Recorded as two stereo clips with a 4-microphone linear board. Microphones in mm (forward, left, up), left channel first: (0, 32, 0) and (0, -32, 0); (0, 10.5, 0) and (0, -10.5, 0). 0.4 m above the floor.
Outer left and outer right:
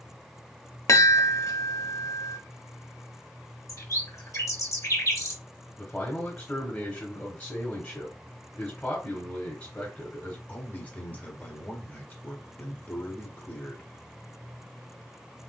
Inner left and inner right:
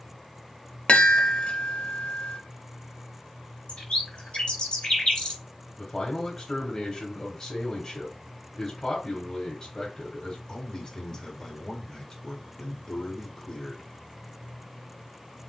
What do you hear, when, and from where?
0.9 s a chime: 60° left (ahead or behind), 0.8 m
3.7 s a bird: 55° left (ahead or behind), 2.5 m
5.8 s a man speaking: 25° left (ahead or behind), 1.3 m
10.5 s a man speaking: 25° left (ahead or behind), 1.2 m